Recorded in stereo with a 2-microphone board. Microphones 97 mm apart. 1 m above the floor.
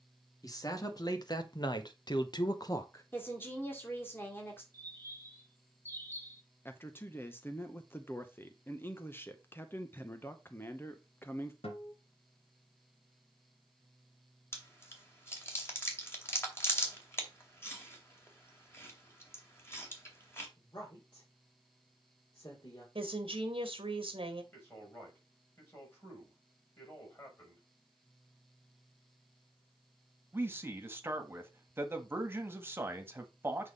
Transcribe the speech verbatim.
He sat up late that night till two o'clock. His ingenious reasoning and... Ex- After two days, they met with the Dorothy, an English ship, Captain Penradock, commander, coming... Right, said the... Uh, His ingenious reasoning... It's all right. It's all true. It all happened. We see, to start with, that the virgins of science have fought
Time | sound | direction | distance
0.4 | a man speaking | 40° left (ahead or behind) | 1.8 m
3.1 | a woman speaking | 20° left (ahead or behind) | 2.5 m
4.7 | a bird | 20° left (ahead or behind) | 1.5 m
6.7 | a man speaking | 20° left (ahead or behind) | 0.8 m
11.6 | a guitar | 70° left (ahead or behind) | 2.5 m
14.5 | chewing | 25° left (ahead or behind) | 2.5 m
20.6 | a woman speaking | 50° left (ahead or behind) | 3 m
22.9 | a woman speaking | 60° right (ahead or behind) | 1.8 m
24.5 | a man speaking | 30° left (ahead or behind) | 5.5 m
30.3 | a man speaking | 25° right (ahead or behind) | 1.5 m